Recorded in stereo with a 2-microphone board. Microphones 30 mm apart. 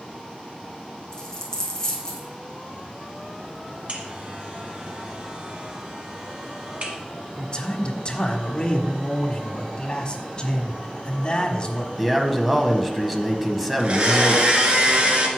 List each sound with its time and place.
1.1 s a dropped coin: 20° left (ahead or behind), 2.5 m
3.9 s a buzzer: 40° right (ahead or behind), 1.4 m
7.4 s a man speaking: 30° left (ahead or behind), 1.1 m
12.0 s a man speaking: 5° right (ahead or behind), 1.1 m
13.8 s a blender: 40° right (ahead or behind), 1.5 m